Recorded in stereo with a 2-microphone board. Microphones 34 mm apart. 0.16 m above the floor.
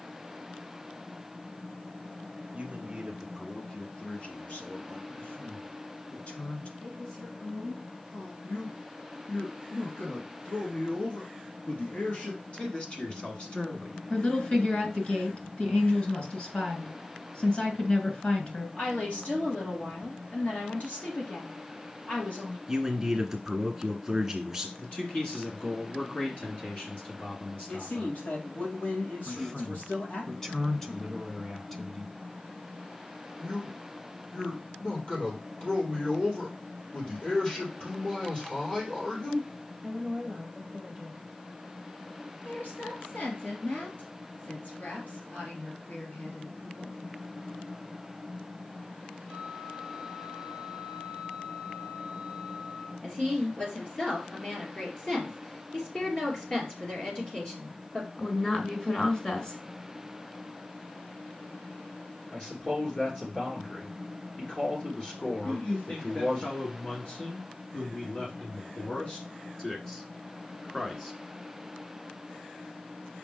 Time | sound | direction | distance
2.5 | a man speaking | 40° right (ahead or behind) | 1.3 m
5.1 | a man speaking | 50° left (ahead or behind) | 2.0 m
6.8 | a woman speaking | 25° left (ahead or behind) | 1.9 m
8.4 | a man speaking | 50° left (ahead or behind) | 2.5 m
12.5 | a man speaking | 35° left (ahead or behind) | 1.9 m
14.1 | a woman speaking | 35° left (ahead or behind) | 2 m
18.8 | a woman speaking | 55° left (ahead or behind) | 3 m
22.7 | a man speaking | 5° right (ahead or behind) | 2 m
24.8 | a man speaking | 40° left (ahead or behind) | 2.5 m
27.7 | a man speaking | 65° left (ahead or behind) | 5 m
29.2 | a man speaking | 15° left (ahead or behind) | 1.2 m
33.4 | a man speaking | 30° left (ahead or behind) | 3.5 m
39.8 | a woman speaking | 5° left (ahead or behind) | 1.7 m
42.5 | a woman speaking | 55° left (ahead or behind) | 2.5 m
49.3 | a flute | 35° left (ahead or behind) | 2.5 m
53.0 | a woman speaking | 35° left (ahead or behind) | 3 m
58.2 | a woman speaking | 30° left (ahead or behind) | 1.7 m
62.3 | a man speaking | 30° left (ahead or behind) | 3 m
65.5 | a man speaking | 40° left (ahead or behind) | 2 m
69.6 | a man speaking | 20° left (ahead or behind) | 1.7 m